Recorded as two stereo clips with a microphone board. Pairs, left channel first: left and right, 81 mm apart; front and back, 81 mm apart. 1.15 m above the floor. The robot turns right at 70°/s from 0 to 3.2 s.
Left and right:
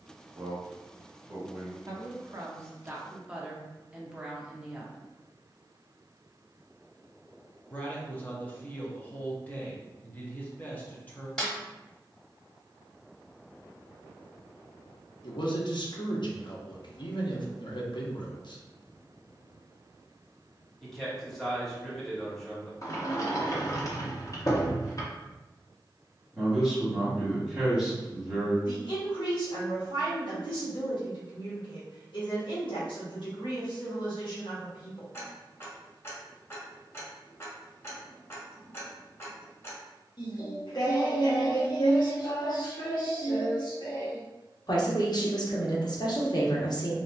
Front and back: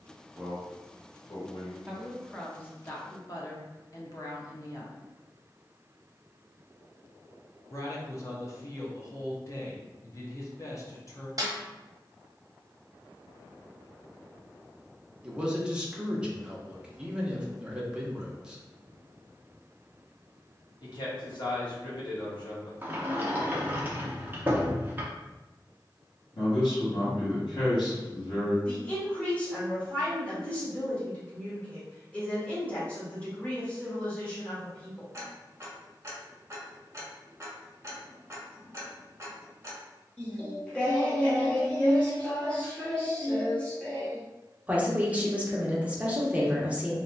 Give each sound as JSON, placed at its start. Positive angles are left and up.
{"t": 0.3, "sound": "a man speaking", "azimuth_deg": -95, "distance_m": 1.2}
{"t": 1.9, "sound": "a woman speaking", "azimuth_deg": -110, "distance_m": 0.8}
{"t": 7.7, "sound": "a man speaking", "azimuth_deg": 30, "distance_m": 0.9}
{"t": 11.4, "sound": "a snare drum", "azimuth_deg": 170, "distance_m": 1.2}
{"t": 15.2, "sound": "a man speaking", "azimuth_deg": 105, "distance_m": 0.8}
{"t": 20.8, "sound": "a man speaking", "azimuth_deg": 5, "distance_m": 1.2}
{"t": 22.8, "sound": "a sliding door", "azimuth_deg": 120, "distance_m": 0.8}
{"t": 26.4, "sound": "a man speaking", "azimuth_deg": -10, "distance_m": 1.7}
{"t": 28.6, "sound": "a woman speaking", "azimuth_deg": 75, "distance_m": 1.5}
{"t": 35.1, "sound": "ticking", "azimuth_deg": 135, "distance_m": 1.1}
{"t": 40.2, "sound": "singing", "azimuth_deg": 75, "distance_m": 1.0}
{"t": 44.7, "sound": "a woman speaking", "azimuth_deg": 110, "distance_m": 0.9}